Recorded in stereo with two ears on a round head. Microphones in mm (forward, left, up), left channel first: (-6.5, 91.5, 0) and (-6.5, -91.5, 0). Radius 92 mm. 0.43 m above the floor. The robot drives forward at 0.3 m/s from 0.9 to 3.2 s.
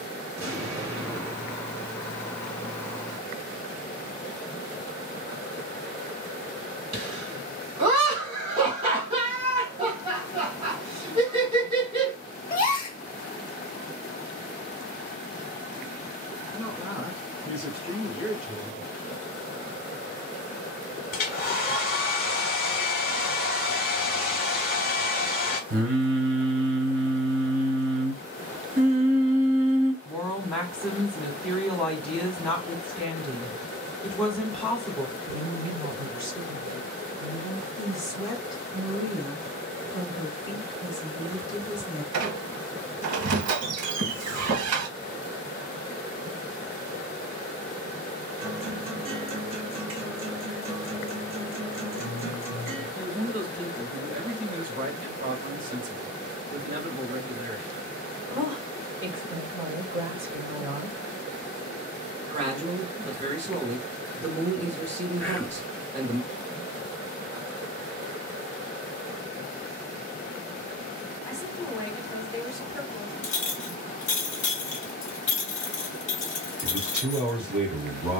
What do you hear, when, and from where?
0.3 s an explosion: 15° right (ahead or behind), 1.0 m
6.9 s laughter: 25° right (ahead or behind), 1.4 m
12.5 s a gasp: 45° left (ahead or behind), 0.8 m
16.5 s a woman speaking: centre (ahead or behind), 1.0 m
21.1 s a hair dryer: 45° left (ahead or behind), 0.9 m
25.7 s singing: 55° right (ahead or behind), 1.5 m
30.1 s a woman speaking: 5° left (ahead or behind), 0.9 m
35.3 s a woman speaking: 25° right (ahead or behind), 1.9 m
37.8 s a woman speaking: 20° left (ahead or behind), 1.4 m
42.1 s a squeak: 85° right, 0.7 m
48.4 s a guitar: 30° right (ahead or behind), 1.9 m
53.0 s a man speaking: 40° right (ahead or behind), 1.2 m
58.3 s a woman speaking: 15° right (ahead or behind), 1.4 m
62.3 s a man speaking: 35° right (ahead or behind), 1.2 m
65.2 s whispering: 5° left (ahead or behind), 0.8 m
71.2 s a woman speaking: 15° left (ahead or behind), 1.2 m
73.2 s a clink: 40° left (ahead or behind), 0.8 m
76.6 s a man speaking: 5° right (ahead or behind), 1.1 m